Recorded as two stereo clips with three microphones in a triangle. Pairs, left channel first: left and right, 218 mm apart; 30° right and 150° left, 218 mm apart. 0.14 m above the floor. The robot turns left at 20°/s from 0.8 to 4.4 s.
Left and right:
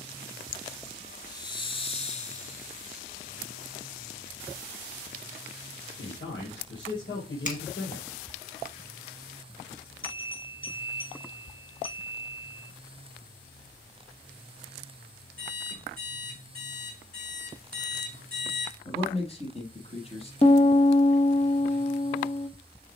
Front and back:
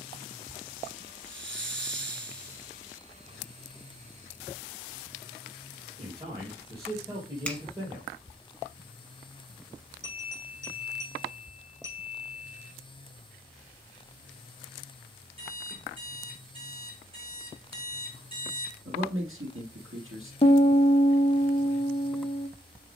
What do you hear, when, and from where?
1.2 s a hiss: 155° left, 0.7 m; by 2.7 s 130° left, 0.7 m
6.0 s a man speaking: 75° left, 4 m
7.5 s a finger snap: 50° left, 1.5 m
10.0 s a bell: 75° left, 5 m
15.4 s an alarm clock: 85° left, 4.5 m
18.9 s a man speaking: 150° left, 3.5 m
20.4 s a piano: 30° left, 1.2 m